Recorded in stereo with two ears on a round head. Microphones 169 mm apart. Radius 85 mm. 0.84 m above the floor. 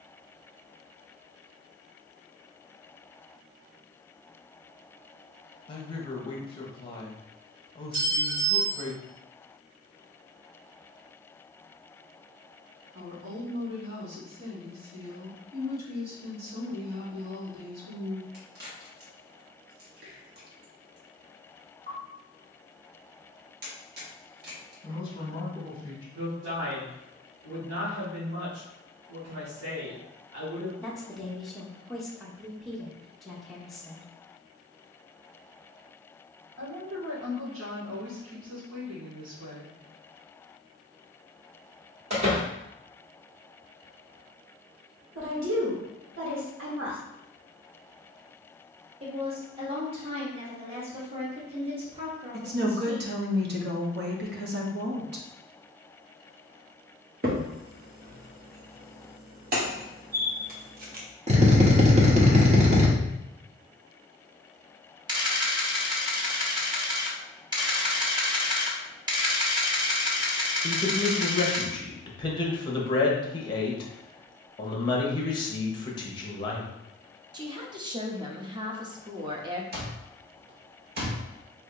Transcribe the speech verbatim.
That river waits your reply. O sea, look great. Our old moated house is standing still, in which we have spent so many happy holidays. Ooh. The most remarkable feature. Bill died. Would not have been much. What can I say? I would have. That's the day we shall hoist our blue Peter, Jack Harris said. I wonder why Uncle John always keeps us waiting in this way. But I do. That is, I must. It was a long time, nevertheless, before I could convince Parker of It's no good telling me to go away because I won't. He was a political refugee, dependent for the bread he ate on the money he received for teaching Lila. She had to show him half a score ere...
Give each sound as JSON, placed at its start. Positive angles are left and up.
{"t": 5.7, "sound": "a man speaking", "side_deg": 25, "distance_m": 0.9}
{"t": 7.9, "sound": "a clink", "side_deg": -75, "distance_m": 2.0}
{"t": 12.9, "sound": "a woman speaking", "side_deg": -50, "distance_m": 2.0}
{"t": 18.3, "sound": "a crack", "side_deg": -50, "distance_m": 1.4}
{"t": 24.8, "sound": "a man speaking", "side_deg": 25, "distance_m": 1.3}
{"t": 26.1, "sound": "a man speaking", "side_deg": -70, "distance_m": 2.0}
{"t": 30.8, "sound": "a woman speaking", "side_deg": 0, "distance_m": 0.9}
{"t": 36.6, "sound": "a woman speaking", "side_deg": -75, "distance_m": 2.0}
{"t": 42.1, "sound": "a door slam", "side_deg": -35, "distance_m": 1.3}
{"t": 45.1, "sound": "a woman speaking", "side_deg": -80, "distance_m": 2.5}
{"t": 49.0, "sound": "a woman speaking", "side_deg": -30, "distance_m": 1.6}
{"t": 52.3, "sound": "a woman speaking", "side_deg": -60, "distance_m": 1.0}
{"t": 57.2, "sound": "a crack", "side_deg": -50, "distance_m": 1.0}
{"t": 61.3, "sound": "a drill", "side_deg": -35, "distance_m": 0.9}
{"t": 65.1, "sound": "a camera shutter", "side_deg": -25, "distance_m": 1.1}
{"t": 70.6, "sound": "a man speaking", "side_deg": 25, "distance_m": 0.9}
{"t": 77.3, "sound": "a woman speaking", "side_deg": -25, "distance_m": 0.8}
{"t": 79.7, "sound": "an alarm clock", "side_deg": -50, "distance_m": 1.2}